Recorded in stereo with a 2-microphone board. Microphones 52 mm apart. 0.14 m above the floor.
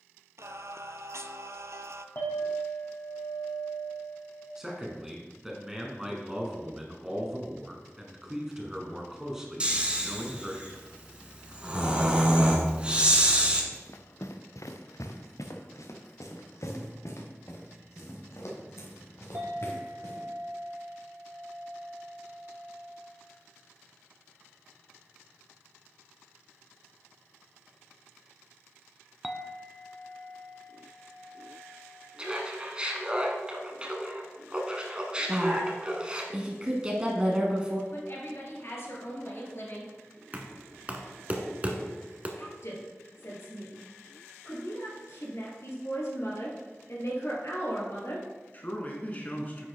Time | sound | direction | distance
0.4 | singing | 65° right (ahead or behind) | 0.5 m
2.1 | a clink | 55° left (ahead or behind) | 3.5 m
4.6 | a man speaking | 10° right (ahead or behind) | 1.6 m
9.6 | snoring | 20° right (ahead or behind) | 1.4 m
13.7 | running footsteps | 50° left (ahead or behind) | 0.8 m
19.3 | a clink | 55° right (ahead or behind) | 2.5 m
29.2 | a clink | 5° right (ahead or behind) | 0.6 m
32.2 | laughter | 20° right (ahead or behind) | 1.1 m
35.3 | a woman speaking | 20° right (ahead or behind) | 1.1 m
37.9 | a woman speaking | 50° left (ahead or behind) | 3 m
40.3 | knocking | 30° right (ahead or behind) | 1.1 m
42.4 | a woman speaking | 60° left (ahead or behind) | 3 m
48.5 | a man speaking | 35° left (ahead or behind) | 1.6 m